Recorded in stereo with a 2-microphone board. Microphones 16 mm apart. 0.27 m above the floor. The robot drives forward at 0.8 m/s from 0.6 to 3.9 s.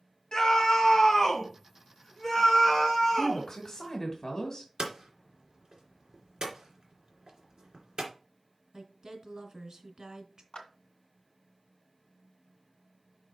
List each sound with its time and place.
0.3 s a scream: 40° left (ahead or behind), 2 m; by 3.5 s 20° left (ahead or behind), 3.5 m
3.2 s a woman speaking: 40° left (ahead or behind), 1.7 m; by 4.7 s 35° left (ahead or behind), 1.9 m
4.8 s hammering: 50° right (ahead or behind), 2.5 m
8.7 s a woman speaking: 50° right (ahead or behind), 1.8 m
10.5 s a clap: 55° left (ahead or behind), 2.0 m